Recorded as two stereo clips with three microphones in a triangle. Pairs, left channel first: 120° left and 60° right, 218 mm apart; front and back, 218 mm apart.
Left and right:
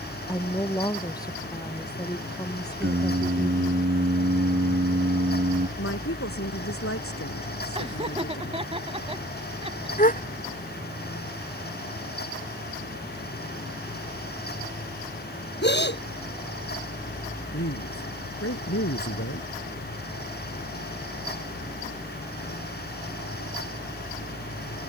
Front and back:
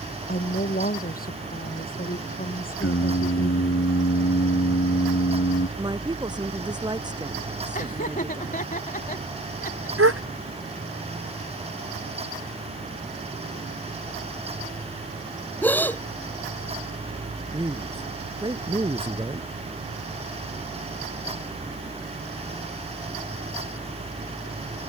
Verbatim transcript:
I'm no longer surprised that he promised me everything. My people seem to dislike strangers, said Mother. News. Great news, right?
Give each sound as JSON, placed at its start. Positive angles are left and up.
{"t": 0.3, "sound": "a woman speaking", "azimuth_deg": 45}
{"t": 2.8, "sound": "singing", "azimuth_deg": -25}
{"t": 5.8, "sound": "a woman speaking", "azimuth_deg": 110}
{"t": 7.8, "sound": "laughter", "azimuth_deg": -15}
{"t": 10.0, "sound": "a gasp", "azimuth_deg": 170}
{"t": 15.6, "sound": "a gasp", "azimuth_deg": 80}
{"t": 17.5, "sound": "a man speaking", "azimuth_deg": 110}